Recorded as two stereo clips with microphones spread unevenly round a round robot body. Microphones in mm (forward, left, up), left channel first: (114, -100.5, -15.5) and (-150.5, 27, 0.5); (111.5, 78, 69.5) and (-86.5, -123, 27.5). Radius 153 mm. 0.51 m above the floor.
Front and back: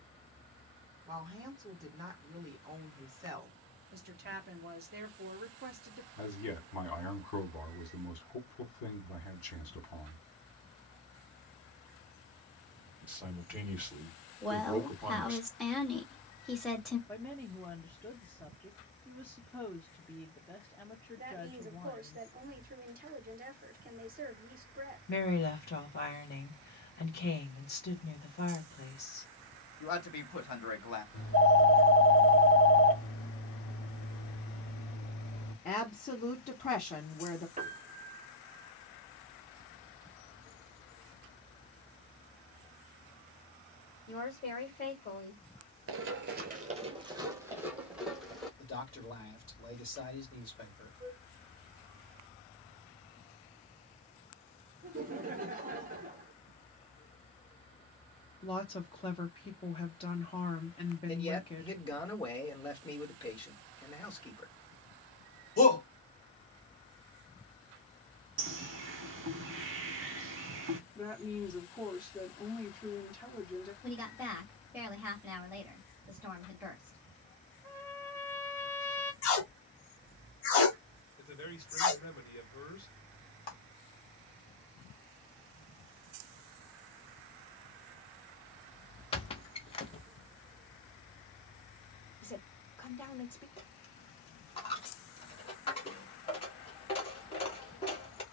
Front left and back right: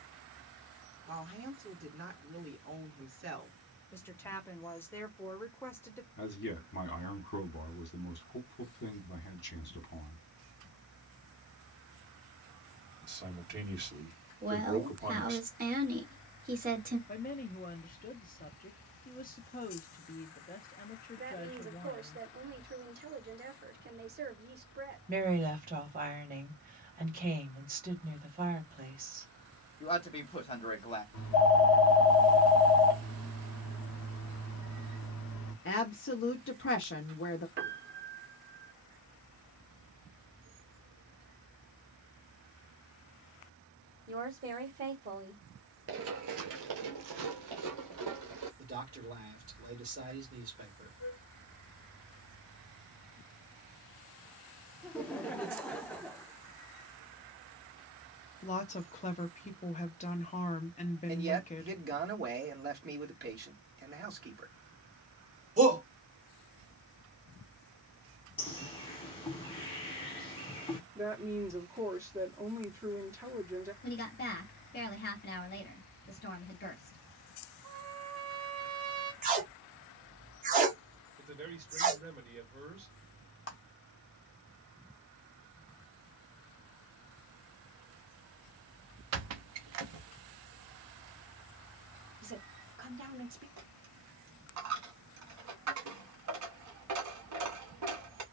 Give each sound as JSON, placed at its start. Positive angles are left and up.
{"t": 1.1, "sound": "a woman speaking", "azimuth_deg": -130, "distance_m": 1.6}
{"t": 3.9, "sound": "a woman speaking", "azimuth_deg": 135, "distance_m": 0.8}
{"t": 6.2, "sound": "a man speaking", "azimuth_deg": -5, "distance_m": 1.3}
{"t": 13.1, "sound": "a man speaking", "azimuth_deg": -120, "distance_m": 1.7}
{"t": 14.4, "sound": "a woman speaking", "azimuth_deg": -110, "distance_m": 1.5}
{"t": 17.1, "sound": "a woman speaking", "azimuth_deg": 35, "distance_m": 0.6}
{"t": 21.2, "sound": "a woman speaking", "azimuth_deg": -155, "distance_m": 0.9}
{"t": 25.1, "sound": "a woman speaking", "azimuth_deg": -80, "distance_m": 1.7}
{"t": 29.8, "sound": "a man speaking", "azimuth_deg": -30, "distance_m": 1.2}
{"t": 31.1, "sound": "a phone ringing", "azimuth_deg": 15, "distance_m": 0.9}
{"t": 35.6, "sound": "a woman speaking", "azimuth_deg": 15, "distance_m": 0.8}
{"t": 37.6, "sound": "a piano", "azimuth_deg": -145, "distance_m": 0.8}
{"t": 44.1, "sound": "a woman speaking", "azimuth_deg": -85, "distance_m": 1.7}
{"t": 45.9, "sound": "running footsteps", "azimuth_deg": 175, "distance_m": 0.6}
{"t": 48.6, "sound": "a man speaking", "azimuth_deg": -90, "distance_m": 1.8}
{"t": 51.0, "sound": "a flute", "azimuth_deg": 90, "distance_m": 0.6}
{"t": 54.8, "sound": "laughter", "azimuth_deg": 145, "distance_m": 0.7}
{"t": 58.4, "sound": "a woman speaking", "azimuth_deg": 0, "distance_m": 0.7}
{"t": 61.1, "sound": "a man speaking", "azimuth_deg": -95, "distance_m": 1.6}
{"t": 65.6, "sound": "a shout", "azimuth_deg": -80, "distance_m": 1.8}
{"t": 68.4, "sound": "a bird", "azimuth_deg": 110, "distance_m": 0.6}
{"t": 71.0, "sound": "a woman speaking", "azimuth_deg": -80, "distance_m": 1.4}
{"t": 73.8, "sound": "a woman speaking", "azimuth_deg": 70, "distance_m": 1.3}
{"t": 77.6, "sound": "a trumpet", "azimuth_deg": -110, "distance_m": 1.2}
{"t": 79.2, "sound": "tape being pulled", "azimuth_deg": -70, "distance_m": 1.0}
{"t": 81.2, "sound": "a man speaking", "azimuth_deg": -80, "distance_m": 1.7}
{"t": 83.5, "sound": "a clap", "azimuth_deg": 15, "distance_m": 1.1}
{"t": 89.1, "sound": "a squeak", "azimuth_deg": -100, "distance_m": 0.6}
{"t": 92.2, "sound": "a woman speaking", "azimuth_deg": -105, "distance_m": 1.3}
{"t": 93.6, "sound": "a dropped coin", "azimuth_deg": -100, "distance_m": 1.2}